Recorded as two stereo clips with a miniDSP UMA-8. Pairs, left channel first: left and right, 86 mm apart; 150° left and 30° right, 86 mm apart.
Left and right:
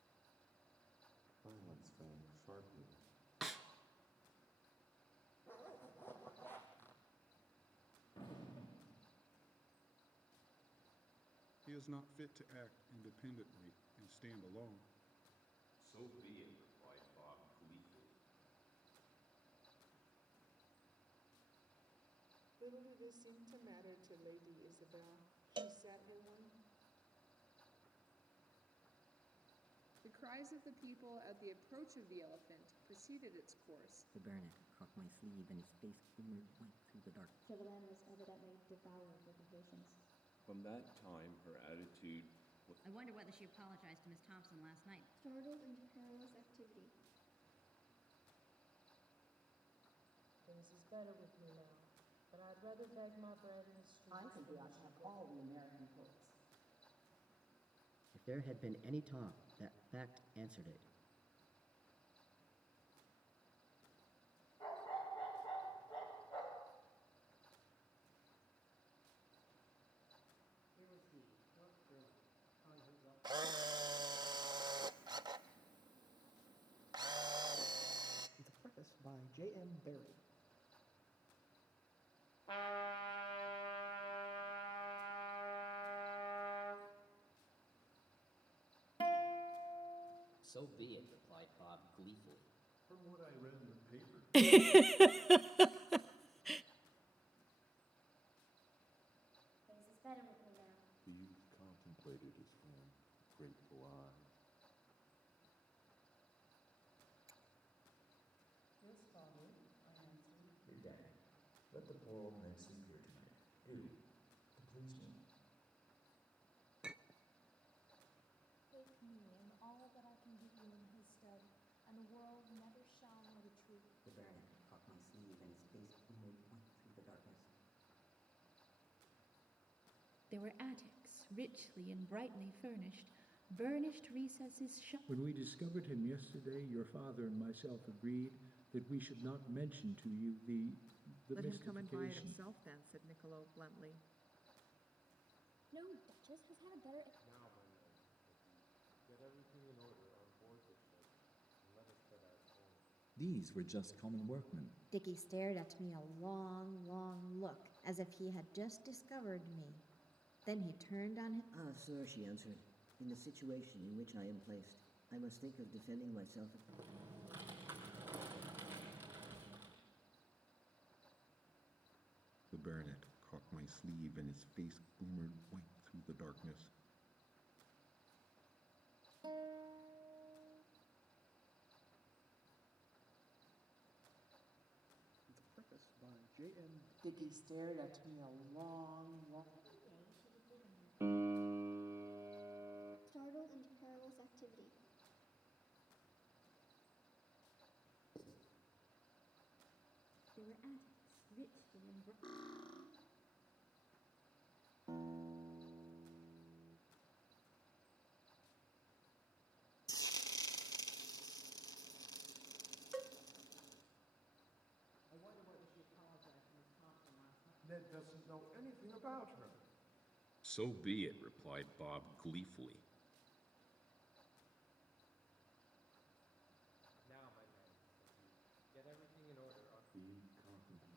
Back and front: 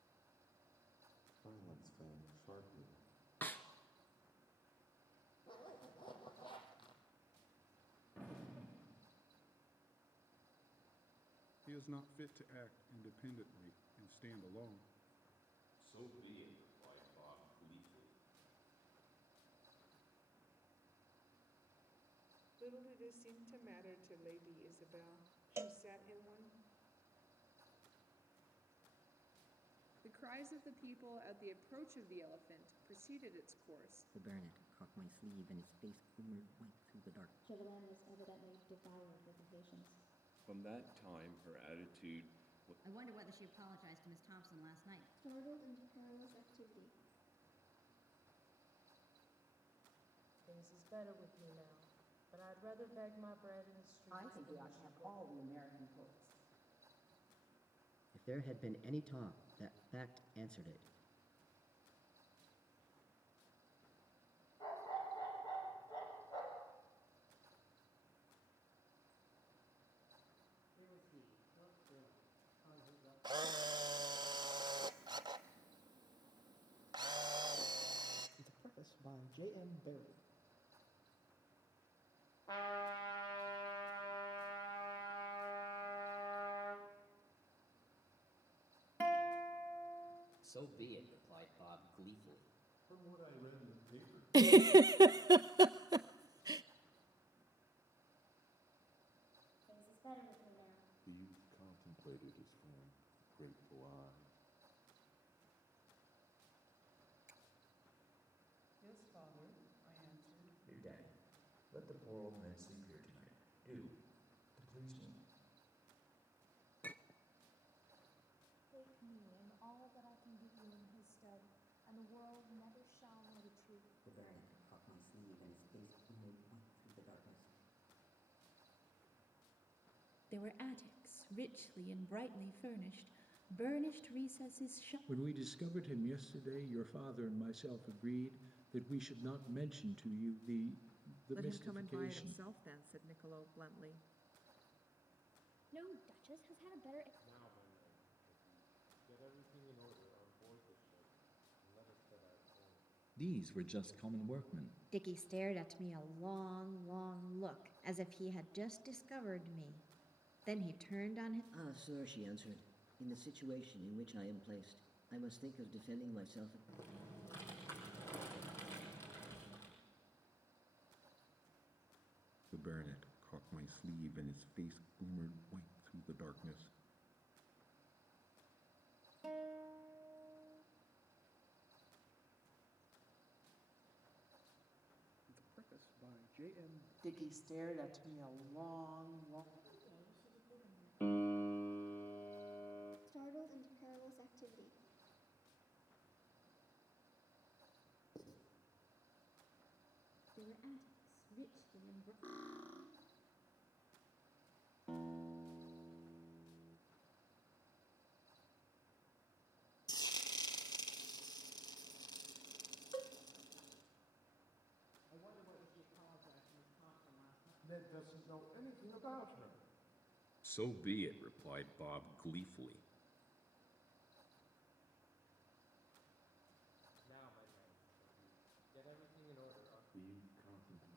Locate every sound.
1.4 s a man speaking: 170° right, 5.5 m; by 3.0 s 175° left, 7 m
3.4 s a snare drum: 175° right, 1.3 m
5.5 s a zipper: 155° left, 3 m
8.2 s an explosion: 80° left, 8.5 m
11.7 s a man speaking: 170° left, 1.1 m
15.8 s a man speaking: 135° left, 8 m
22.6 s a woman speaking: 100° right, 2.5 m
25.6 s a cowbell: 85° right, 0.6 m
30.0 s a woman speaking: 75° right, 1.5 m
34.1 s a man speaking: 70° right, 1.1 m
37.4 s a woman speaking: 140° left, 3 m
40.5 s a man speaking: 55° left, 1.8 m
42.8 s a woman speaking: 15° right, 1.8 m
45.2 s a woman speaking: 175° left, 2.5 m
50.5 s a woman speaking: 105° right, 3.5 m
54.1 s a woman speaking: 135° right, 5.5 m
58.1 s a man speaking: 150° right, 1.1 m
64.6 s a dog barking: 115° left, 9.5 m
70.8 s a man speaking: 120° left, 7.5 m
73.2 s a camera shutter: 65° right, 0.9 m
78.4 s a man speaking: 135° left, 2.5 m
82.5 s a trumpet: 105° left, 6 m
89.0 s a guitar: 80° left, 4 m
90.4 s a man speaking: 105° left, 3 m
92.9 s a man speaking: 165° left, 8 m
94.3 s a giggle: straight ahead, 0.6 m
99.7 s a woman speaking: 175° left, 10 m
101.1 s a man speaking: 115° left, 2.5 m
107.3 s a finger snap: 110° right, 1.9 m
108.8 s a woman speaking: 65° left, 7.5 m
110.7 s a man speaking: 65° left, 6.5 m
116.8 s a clink: 160° right, 0.8 m
118.7 s a woman speaking: 90° left, 4 m
124.0 s a man speaking: 135° left, 7 m
130.3 s a woman speaking: 160° right, 1.8 m
135.1 s a man speaking: 110° right, 1.4 m
141.3 s a woman speaking: 55° right, 1.1 m
145.7 s a woman speaking: 105° right, 2 m
147.2 s a man speaking: 135° left, 3.5 m
153.2 s a man speaking: 80° left, 1.4 m
154.9 s a woman speaking: 70° left, 1.5 m
161.5 s a man speaking: 105° right, 1.8 m
166.7 s typing on a keyboard: 155° right, 4.5 m
172.5 s a man speaking: 40° right, 1.2 m
179.2 s a guitar: 115° right, 3 m
185.3 s a man speaking: 80° right, 1.4 m
187.0 s a woman speaking: 125° right, 4 m
189.5 s a woman speaking: 105° left, 8 m
191.0 s a piano: 145° right, 2 m
193.1 s a woman speaking: 105° left, 2.5 m
198.2 s writing: 110° left, 6 m
200.4 s a woman speaking: 135° left, 2.0 m
202.2 s cutlery clinking: 80° left, 2.5 m
204.9 s a guitar: 130° right, 1.7 m
209.9 s frying: 120° left, 2.5 m
212.9 s a cowbell: 175° left, 1.8 m
215.1 s a woman speaking: 110° left, 5 m
217.6 s a man speaking: straight behind, 7.5 m
220.4 s a man speaking: 160° left, 1.3 m
227.0 s a man speaking: 120° left, 5 m
229.9 s a man speaking: 175° right, 5.5 m